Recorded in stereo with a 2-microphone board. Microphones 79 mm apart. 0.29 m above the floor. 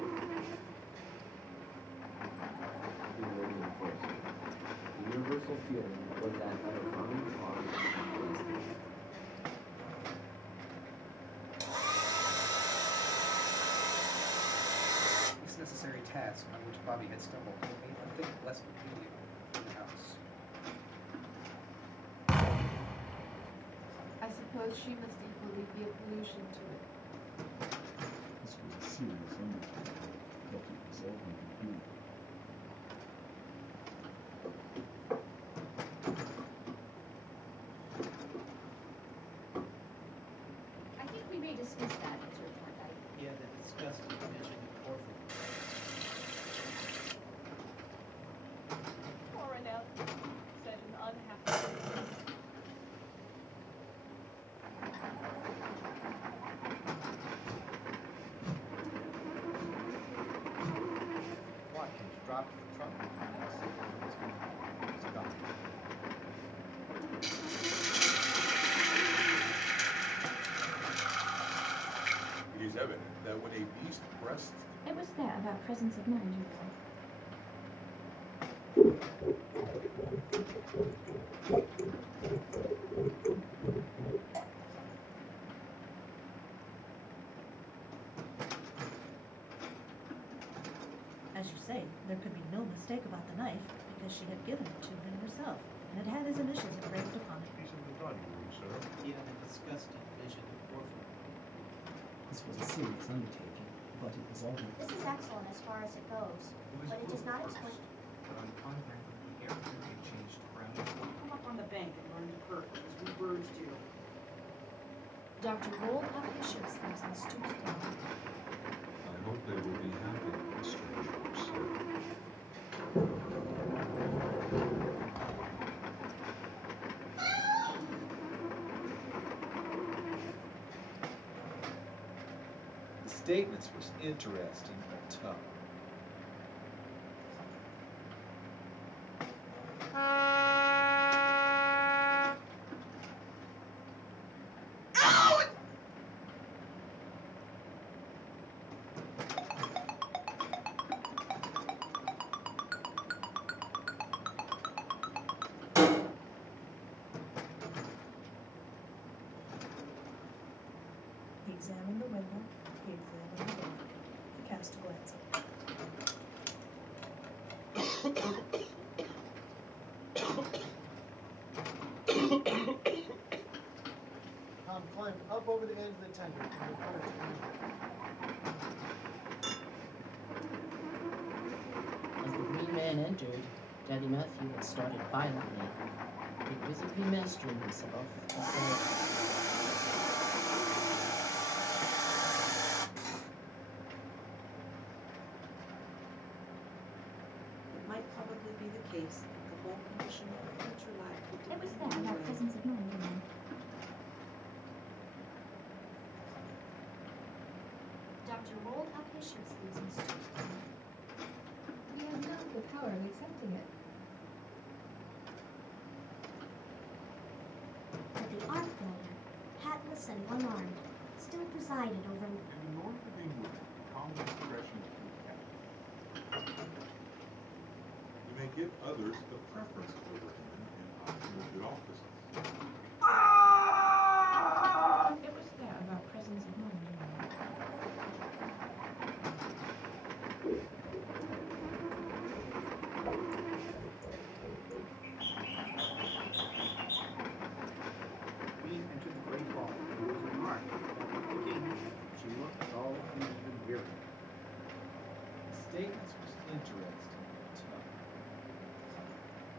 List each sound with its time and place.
3.2 s a man speaking: 20° right (ahead or behind), 2.5 m
7.6 s a zipper: 15° right (ahead or behind), 3 m
11.6 s a hair dryer: 60° right (ahead or behind), 1.1 m
15.4 s a man speaking: 25° right (ahead or behind), 1.4 m
22.3 s an explosion: 10° left (ahead or behind), 1.1 m
24.2 s a woman speaking: 25° left (ahead or behind), 1.6 m
28.4 s a man speaking: 50° right (ahead or behind), 2.5 m
34.4 s knocking: 20° right (ahead or behind), 2.5 m
41.0 s a woman speaking: 25° left (ahead or behind), 1.7 m
43.2 s a man speaking: 20° right (ahead or behind), 1.2 m
45.3 s a running tap: 15° left (ahead or behind), 0.7 m
49.3 s a woman speaking: 30° left (ahead or behind), 1.3 m
51.5 s a drawer: 10° right (ahead or behind), 0.6 m
57.4 s a whoosh: 20° right (ahead or behind), 3 m
61.7 s a man speaking: 10° left (ahead or behind), 0.9 m
67.2 s frying: 5° right (ahead or behind), 1.0 m
72.5 s a man speaking: 30° right (ahead or behind), 1.1 m
74.8 s a woman speaking: 10° right (ahead or behind), 1.8 m
78.8 s scissors: 35° left (ahead or behind), 0.5 m
84.3 s dripping: 40° right (ahead or behind), 2.5 m
91.3 s a woman speaking: 25° right (ahead or behind), 1.3 m
97.6 s a man speaking: 20° left (ahead or behind), 1.1 m
99.0 s a man speaking: 15° right (ahead or behind), 3 m
102.3 s a man speaking: 45° right (ahead or behind), 2.5 m
104.8 s a woman speaking: 40° right (ahead or behind), 1.7 m
106.7 s a man speaking: 25° left (ahead or behind), 1.7 m
111.2 s a woman speaking: 25° right (ahead or behind), 2.5 m
115.4 s a woman speaking: 10° left (ahead or behind), 1.5 m
119.0 s a man speaking: 5° left (ahead or behind), 2.0 m
122.7 s a sliding door: 15° right (ahead or behind), 3 m
125.2 s an explosion: 20° left (ahead or behind), 1.5 m
127.2 s a cat meowing: 70° right (ahead or behind), 0.5 m
133.0 s a man speaking: 15° right (ahead or behind), 1.1 m
139.9 s a trumpet: 55° left (ahead or behind), 0.8 m
144.9 s a scream: centre (ahead or behind), 2.5 m
149.4 s a ringtone: 15° right (ahead or behind), 0.6 m
155.8 s a door slam: 45° right (ahead or behind), 1.0 m
161.4 s a woman speaking: 35° left (ahead or behind), 1.3 m
165.3 s keys jangling: 25° left (ahead or behind), 0.8 m
167.8 s a cough: 5° left (ahead or behind), 0.9 m
174.7 s a man speaking: 45° right (ahead or behind), 1.6 m
179.4 s a clink: centre (ahead or behind), 1.2 m
182.2 s a woman speaking: 30° left (ahead or behind), 1.1 m
188.3 s a hair dryer: 45° left (ahead or behind), 0.9 m
193.0 s cutlery clinking: 35° left (ahead or behind), 1.5 m
197.7 s a woman speaking: 15° right (ahead or behind), 3 m
201.5 s a woman speaking: 35° right (ahead or behind), 1.1 m
208.2 s a woman speaking: 10° right (ahead or behind), 2.5 m
211.9 s a woman speaking: 55° right (ahead or behind), 2.5 m
218.2 s a woman speaking: 10° right (ahead or behind), 3 m
222.5 s a man speaking: 50° right (ahead or behind), 1.5 m
226.3 s a piano: 45° right (ahead or behind), 3 m
228.3 s a man speaking: 50° right (ahead or behind), 2.5 m
233.0 s a scream: 35° left (ahead or behind), 1.6 m
235.2 s a woman speaking: 15° right (ahead or behind), 3 m
240.4 s scissors: 40° left (ahead or behind), 1.5 m
245.0 s a bird: 40° left (ahead or behind), 0.9 m
248.6 s a man speaking: 25° right (ahead or behind), 2.5 m
255.5 s a man speaking: 5° right (ahead or behind), 1.9 m